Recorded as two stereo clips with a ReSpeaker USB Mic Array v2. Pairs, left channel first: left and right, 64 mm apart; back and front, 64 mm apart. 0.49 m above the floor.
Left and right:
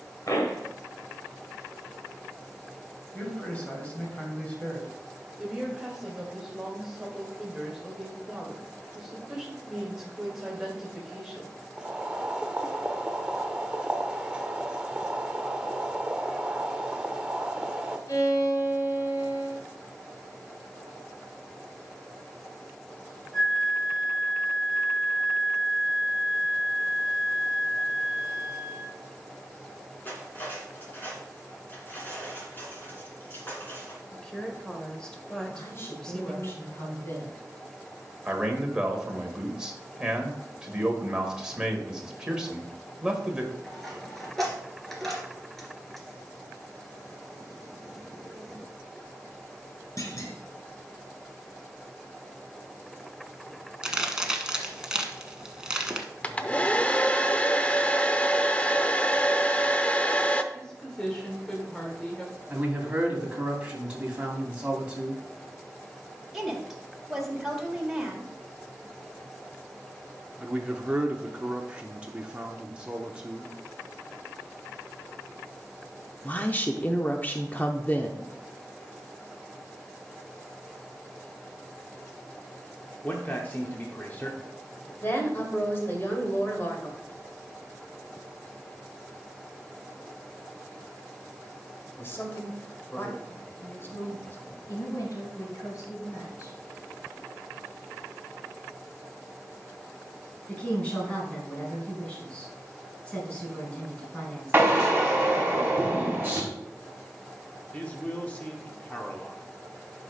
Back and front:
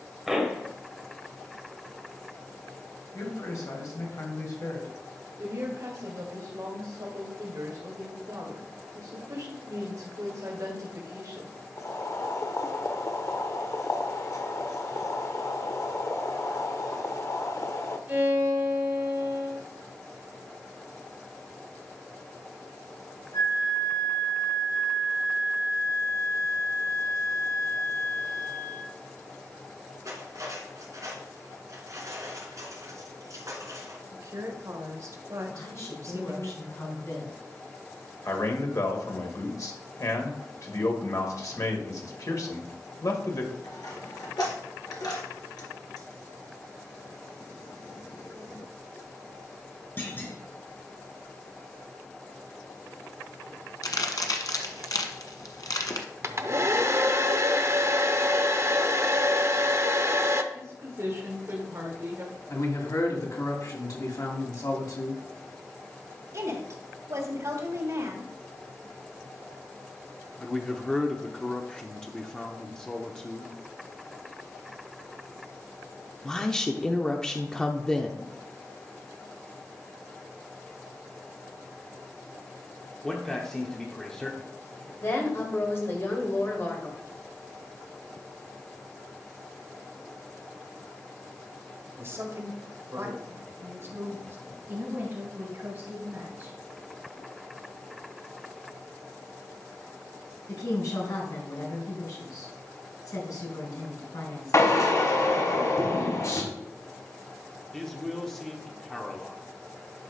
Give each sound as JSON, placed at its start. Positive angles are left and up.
{"t": 0.3, "sound": "a pop", "azimuth_deg": 85, "distance_m": 2.0}
{"t": 3.1, "sound": "a man speaking", "azimuth_deg": 155, "distance_m": 3.0}
{"t": 5.4, "sound": "a woman speaking", "azimuth_deg": -10, "distance_m": 2.0}
{"t": 11.8, "sound": "boiling", "azimuth_deg": -160, "distance_m": 0.8}
{"t": 18.1, "sound": "a violin", "azimuth_deg": 60, "distance_m": 4.0}
{"t": 23.3, "sound": "a flute", "azimuth_deg": 180, "distance_m": 3.0}
{"t": 30.1, "sound": "cutlery clinking", "azimuth_deg": 35, "distance_m": 3.0}
{"t": 34.1, "sound": "a woman speaking", "azimuth_deg": 15, "distance_m": 1.7}
{"t": 35.5, "sound": "a woman speaking", "azimuth_deg": 140, "distance_m": 4.0}
{"t": 38.2, "sound": "a man speaking", "azimuth_deg": -165, "distance_m": 1.7}
{"t": 43.6, "sound": "a dropped coin", "azimuth_deg": 175, "distance_m": 3.0}
{"t": 50.0, "sound": "a clunk", "azimuth_deg": 125, "distance_m": 1.9}
{"t": 53.8, "sound": "a crack", "azimuth_deg": -165, "distance_m": 1.1}
{"t": 56.2, "sound": "a hair dryer", "azimuth_deg": 25, "distance_m": 0.6}
{"t": 60.5, "sound": "a woman speaking", "azimuth_deg": 15, "distance_m": 1.9}
{"t": 62.5, "sound": "a man speaking", "azimuth_deg": -160, "distance_m": 3.0}
{"t": 66.3, "sound": "a woman speaking", "azimuth_deg": -5, "distance_m": 1.7}
{"t": 70.4, "sound": "a man speaking", "azimuth_deg": -125, "distance_m": 0.7}
{"t": 76.2, "sound": "a woman speaking", "azimuth_deg": 110, "distance_m": 0.7}
{"t": 83.0, "sound": "a man speaking", "azimuth_deg": 110, "distance_m": 1.0}
{"t": 85.0, "sound": "a woman speaking", "azimuth_deg": 140, "distance_m": 2.0}
{"t": 92.0, "sound": "a man speaking", "azimuth_deg": 45, "distance_m": 1.8}
{"t": 94.7, "sound": "a woman speaking", "azimuth_deg": 60, "distance_m": 4.5}
{"t": 100.5, "sound": "a woman speaking", "azimuth_deg": 165, "distance_m": 4.5}
{"t": 104.5, "sound": "a drill", "azimuth_deg": -150, "distance_m": 4.0}
{"t": 107.7, "sound": "a man speaking", "azimuth_deg": 110, "distance_m": 1.3}